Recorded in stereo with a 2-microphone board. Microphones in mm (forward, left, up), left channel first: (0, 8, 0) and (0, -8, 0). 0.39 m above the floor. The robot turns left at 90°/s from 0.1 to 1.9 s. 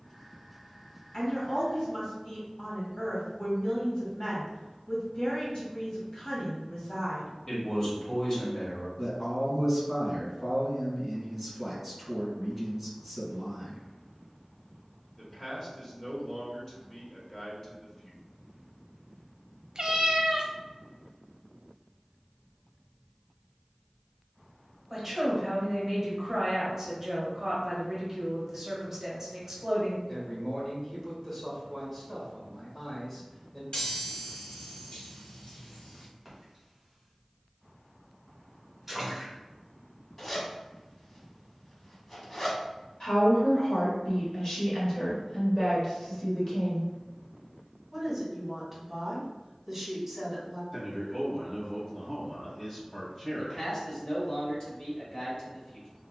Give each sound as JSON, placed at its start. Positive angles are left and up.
{"t": 1.1, "sound": "a woman speaking", "azimuth_deg": 135, "distance_m": 1.9}
{"t": 7.5, "sound": "a man speaking", "side_deg": 40, "distance_m": 1.8}
{"t": 9.0, "sound": "a man speaking", "side_deg": 5, "distance_m": 1.9}
{"t": 15.2, "sound": "a man speaking", "side_deg": 20, "distance_m": 0.9}
{"t": 19.8, "sound": "a cat meowing", "side_deg": -45, "distance_m": 0.5}
{"t": 24.9, "sound": "a woman speaking", "side_deg": -20, "distance_m": 1.2}
{"t": 30.1, "sound": "a man speaking", "side_deg": 20, "distance_m": 1.5}
{"t": 33.7, "sound": "a chime", "side_deg": 65, "distance_m": 1.2}
{"t": 36.2, "sound": "a splash", "side_deg": 0, "distance_m": 1.3}
{"t": 40.2, "sound": "a zipper", "side_deg": 30, "distance_m": 1.0}
{"t": 43.0, "sound": "a woman speaking", "side_deg": 40, "distance_m": 1.2}
{"t": 47.9, "sound": "a woman speaking", "side_deg": -5, "distance_m": 1.4}
{"t": 50.7, "sound": "a man speaking", "side_deg": 15, "distance_m": 1.9}
{"t": 53.4, "sound": "a man speaking", "side_deg": 45, "distance_m": 1.4}